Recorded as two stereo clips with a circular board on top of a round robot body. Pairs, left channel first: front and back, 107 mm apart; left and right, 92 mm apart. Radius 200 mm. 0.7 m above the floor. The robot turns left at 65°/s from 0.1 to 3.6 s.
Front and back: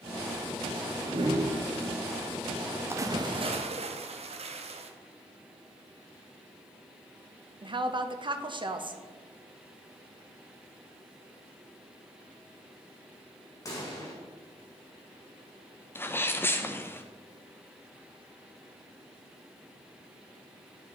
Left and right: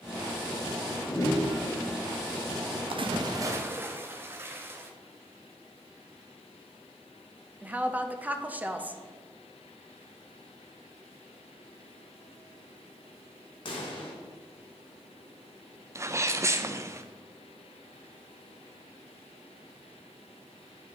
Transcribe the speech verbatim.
And how about the cockle shells?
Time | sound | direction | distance
1.1 | a whoosh | 150° left | 1.4 m
2.9 | a splash | 110° right | 0.6 m
7.6 | a woman speaking | 160° right | 0.9 m
13.7 | a pop | 60° left | 0.7 m
15.9 | a sneeze | 55° right | 0.6 m